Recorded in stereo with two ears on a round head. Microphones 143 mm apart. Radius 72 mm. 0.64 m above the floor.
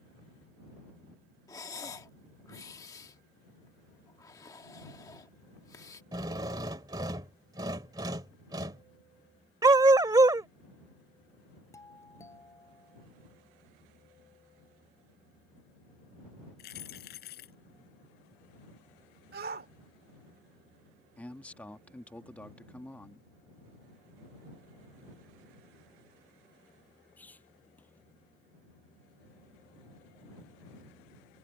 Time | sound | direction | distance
1.5 | breathing | 20° left (ahead or behind) | ?
6.1 | a drill | 25° right (ahead or behind) | ?
9.6 | a dog barking | 25° right (ahead or behind) | ?
11.7 | a doorbell | 20° left (ahead or behind) | ?
16.6 | keys jangling | 70° left (ahead or behind) | ?
19.3 | a shout | 65° right (ahead or behind) | ?
21.2 | a man speaking | 10° left (ahead or behind) | ?
27.2 | a squeak | 10° left (ahead or behind) | ?